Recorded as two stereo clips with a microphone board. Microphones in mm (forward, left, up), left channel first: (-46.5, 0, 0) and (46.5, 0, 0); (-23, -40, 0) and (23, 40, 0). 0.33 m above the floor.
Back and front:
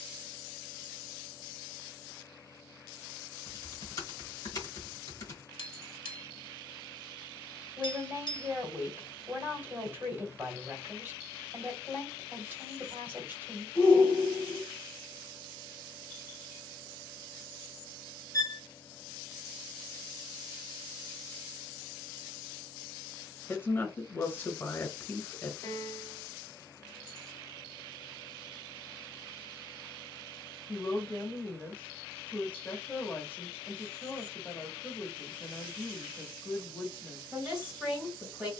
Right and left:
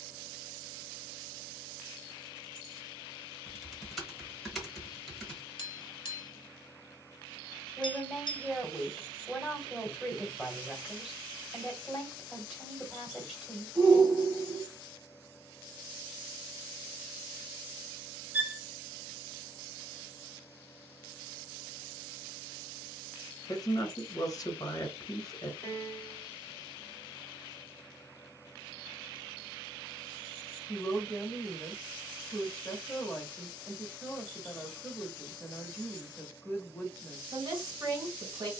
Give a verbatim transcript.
We remained here a week, were not ill treated by the wreckers, and at length obtained a passage to... His method was to buy a piece at... He rode down the unit to inspect our license and to tell us about our privileges and our duties as good woodsmen. From this spring, the place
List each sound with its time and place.
3.5 s typing on a keyboard: 150° left, 1.2 m
5.6 s tapping: 150° right, 0.8 m
7.8 s a woman speaking: 15° right, 1.5 m
13.8 s a shout: 110° left, 1.8 m
18.3 s a violin: 130° left, 0.6 m
23.5 s a woman speaking: 125° right, 1.4 m
25.6 s a piano: 170° right, 1.1 m
30.7 s a woman speaking: 160° right, 0.8 m
37.3 s a woman speaking: 75° left, 2.0 m